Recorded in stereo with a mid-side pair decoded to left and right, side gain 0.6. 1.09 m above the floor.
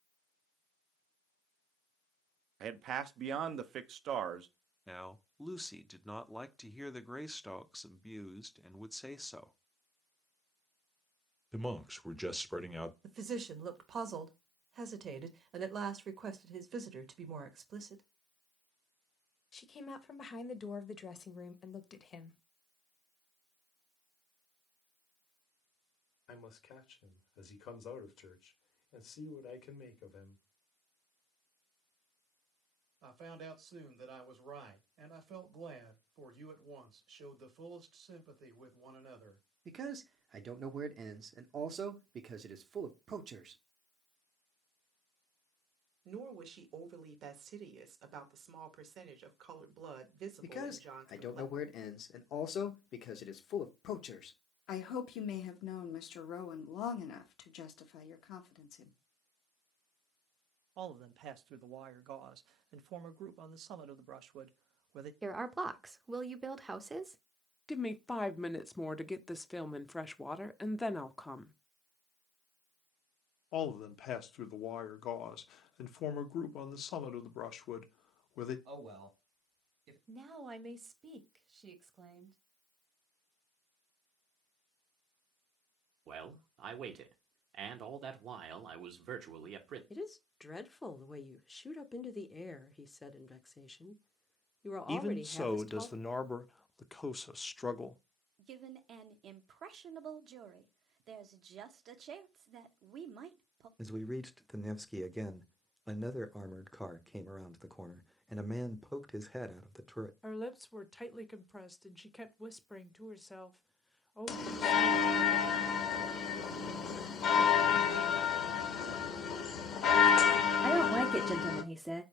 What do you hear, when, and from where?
2.6 s a man speaking: 55° right, 0.6 m
4.9 s a man speaking: straight ahead, 0.6 m
11.5 s a man speaking: 5° right, 0.7 m
13.0 s a woman speaking: 45° right, 1.0 m
19.5 s a woman speaking: 35° left, 0.9 m
26.3 s a man speaking: 65° left, 1.3 m
33.0 s a man speaking: 65° right, 1.6 m
39.6 s a man speaking: 45° right, 0.8 m
46.0 s a woman speaking: 60° right, 1.2 m
50.4 s a man speaking: 55° left, 0.9 m
54.7 s a woman speaking: 65° left, 0.9 m
60.8 s a man speaking: 65° right, 0.6 m
65.2 s a woman speaking: 20° right, 0.7 m
67.7 s a woman speaking: 10° left, 0.6 m
73.5 s a man speaking: 60° left, 0.8 m
78.7 s a man speaking: 60° right, 1.7 m
80.1 s a woman speaking: 35° right, 1.0 m
86.1 s a man speaking: 55° right, 0.9 m
89.9 s a woman speaking: 15° left, 0.7 m
94.9 s a man speaking: 15° left, 0.6 m
98.4 s a woman speaking: 55° right, 0.9 m
103.8 s a man speaking: 5° right, 0.7 m
110.2 s a woman speaking: 5° left, 0.7 m
114.3 s a bell: 55° left, 1.1 m
120.6 s a woman speaking: 15° right, 0.6 m